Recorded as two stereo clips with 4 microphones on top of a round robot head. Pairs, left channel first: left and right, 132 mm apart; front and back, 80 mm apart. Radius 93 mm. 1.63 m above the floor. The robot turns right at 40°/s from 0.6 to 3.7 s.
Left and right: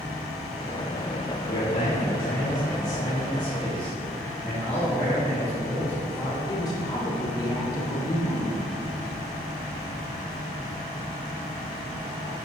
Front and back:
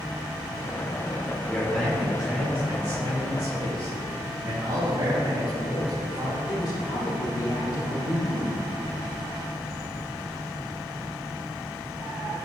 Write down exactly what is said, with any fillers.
We are banking trains and sailing in space, and all America has realized are things probably reactive to the moon.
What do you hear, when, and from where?
1.5 s a man speaking: 75° left, 2 m; by 6.4 s 165° left, 2 m
6.5 s a woman speaking: 30° left, 3 m